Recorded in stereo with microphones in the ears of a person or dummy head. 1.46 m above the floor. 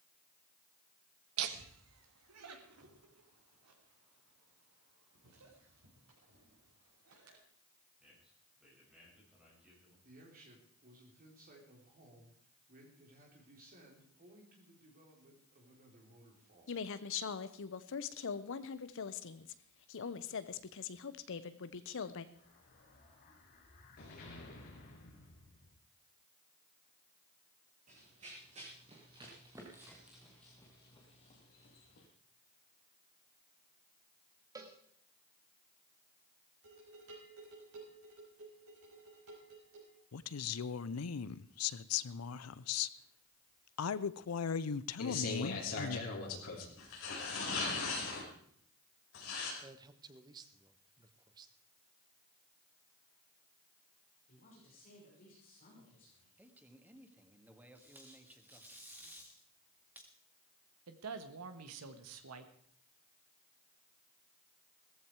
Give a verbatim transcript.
Hence, they demanded that I give them. The airship was within sight of home when it had to descend owing to the development of another motor fault. You may have Michal if you will first kill one hundred Philistines. He only said this because he hoped David would be killed by... What is your name? Said Sir Marhaus. I require you tell me. He was saying as our general was approaching. That helped to release the rope, and of course. He wanted to save at least some of his way. Hating anything in the way of ill-natured gossip. It does warm me so to swipe.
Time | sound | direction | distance
1.4 | laughter | 80° right | 1.5 m
8.0 | a man speaking | centre (ahead or behind) | 7 m
10.0 | a man speaking | 40° right (ahead or behind) | 3.5 m
16.7 | a woman speaking | 65° left (ahead or behind) | 1.0 m
22.4 | an explosion | 50° left (ahead or behind) | 3.5 m
27.9 | running footsteps | 35° right (ahead or behind) | 4.5 m
34.5 | a cowbell | 15° right (ahead or behind) | 1.6 m
36.6 | dishes clattering | 70° right (ahead or behind) | 6 m
40.1 | a woman speaking | 75° left (ahead or behind) | 0.7 m
45.0 | a man speaking | 85° left | 3 m
46.8 | tearing paper | 65° left (ahead or behind) | 5 m
49.6 | a man speaking | 20° right (ahead or behind) | 1.4 m
54.3 | a woman speaking | 45° left (ahead or behind) | 5.5 m
56.4 | a man speaking | 10° right (ahead or behind) | 2.0 m
57.8 | tape being pulled | 5° right (ahead or behind) | 1.8 m
60.9 | a man speaking | 80° right | 1.6 m